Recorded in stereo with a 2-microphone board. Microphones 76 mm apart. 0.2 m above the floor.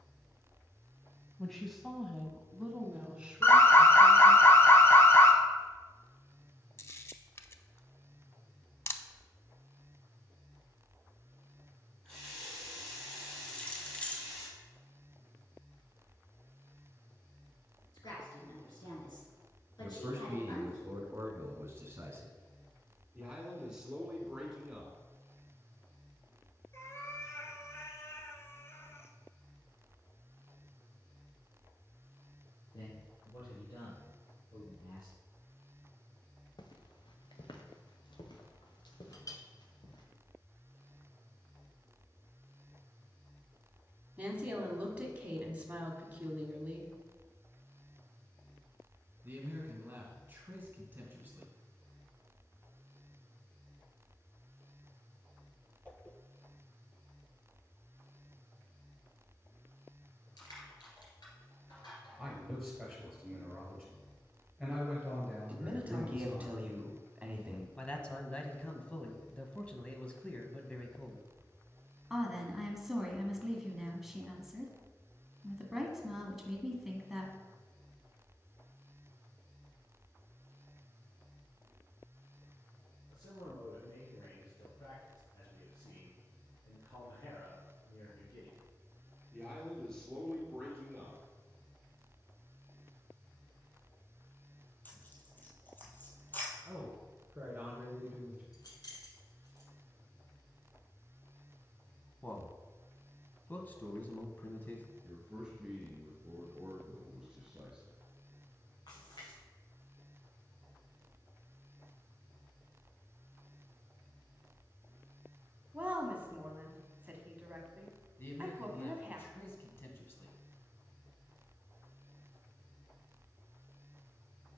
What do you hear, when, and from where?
1.4 s a woman speaking: 5° left (ahead or behind), 1.1 m; by 4.4 s 15° right (ahead or behind), 2.5 m
3.4 s an alarm: 30° left (ahead or behind), 0.8 m
6.8 s a camera shutter: 35° left (ahead or behind), 0.5 m
12.0 s a running tap: 5° left (ahead or behind), 3.5 m
13.5 s keys jangling: 15° left (ahead or behind), 0.8 m
17.9 s a woman speaking: 65° left (ahead or behind), 3 m
19.8 s a man speaking: 35° right (ahead or behind), 1.6 m
23.1 s a man speaking: 10° right (ahead or behind), 2.5 m
26.7 s a cat meowing: 35° left (ahead or behind), 1.0 m
32.7 s a man speaking: 60° left (ahead or behind), 2.5 m
36.6 s footsteps: 75° left (ahead or behind), 1.3 m; by 40.0 s 65° left (ahead or behind), 2.5 m
39.1 s a clink: 55° left (ahead or behind), 1.2 m
44.2 s a woman speaking: 20° right (ahead or behind), 1.3 m
49.2 s a man speaking: 25° right (ahead or behind), 2 m
55.9 s a whoosh: 20° left (ahead or behind), 1.0 m
60.4 s crushing: 70° left (ahead or behind), 3 m
62.2 s a man speaking: centre (ahead or behind), 4 m
65.5 s a man speaking: 20° right (ahead or behind), 1.3 m
67.8 s a man speaking: 15° left (ahead or behind), 1.0 m
72.1 s a woman speaking: 5° right (ahead or behind), 1.4 m
83.1 s a man speaking: 55° left (ahead or behind), 2.5 m
89.3 s a man speaking: 10° left (ahead or behind), 3 m
94.8 s tearing paper: 25° left (ahead or behind), 1.2 m
96.7 s a man speaking: 20° right (ahead or behind), 1.9 m
98.5 s keys jangling: 55° left (ahead or behind), 1.5 m
102.2 s a man speaking: 25° left (ahead or behind), 1.0 m
105.0 s a man speaking: 10° right (ahead or behind), 3 m
108.9 s a splash: 60° left (ahead or behind), 3 m
115.7 s a woman speaking: 25° right (ahead or behind), 1.2 m
118.2 s a man speaking: 30° left (ahead or behind), 1.3 m